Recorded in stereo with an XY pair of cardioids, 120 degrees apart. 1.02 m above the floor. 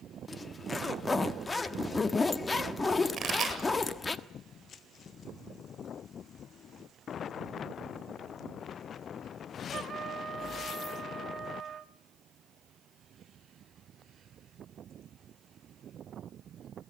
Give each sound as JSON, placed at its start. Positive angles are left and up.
{"t": 0.3, "sound": "a zipper", "azimuth_deg": 25, "distance_m": 1.3}
{"t": 3.2, "sound": "a pop", "azimuth_deg": -40, "distance_m": 7.0}
{"t": 9.7, "sound": "a trumpet", "azimuth_deg": -35, "distance_m": 1.7}